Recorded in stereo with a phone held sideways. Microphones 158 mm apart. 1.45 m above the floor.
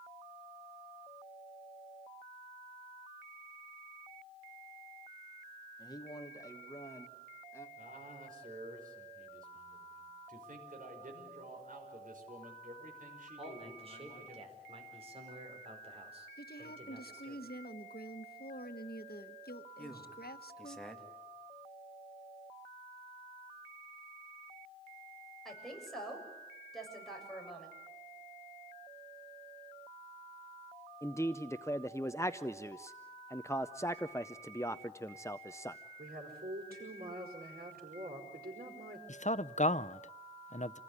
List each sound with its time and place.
5.8 s a man speaking: 25° left (ahead or behind), 1.6 m; by 7.7 s 15° left (ahead or behind), 2.5 m
7.8 s a man speaking: 55° right (ahead or behind), 5.5 m
13.4 s a man speaking: 40° right (ahead or behind), 5 m
16.4 s a woman speaking: 75° left (ahead or behind), 1.4 m
19.8 s a man speaking: 5° left (ahead or behind), 2.5 m
25.4 s a woman speaking: centre (ahead or behind), 6.5 m
31.0 s a man speaking: 15° left (ahead or behind), 0.6 m
36.0 s a woman speaking: 75° right (ahead or behind), 5 m
39.1 s a man speaking: 50° left (ahead or behind), 0.6 m